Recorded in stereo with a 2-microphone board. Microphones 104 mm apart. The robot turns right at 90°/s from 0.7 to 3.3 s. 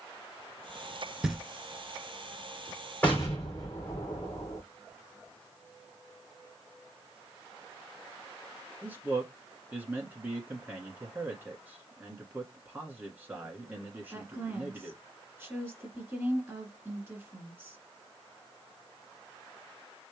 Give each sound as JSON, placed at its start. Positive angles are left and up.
{"t": 1.2, "sound": "knocking", "side_deg": -5, "distance_m": 1.3}
{"t": 3.0, "sound": "an explosion", "side_deg": 10, "distance_m": 1.6}
{"t": 8.8, "sound": "a man speaking", "side_deg": -15, "distance_m": 1.3}
{"t": 14.1, "sound": "a woman speaking", "side_deg": -20, "distance_m": 1.6}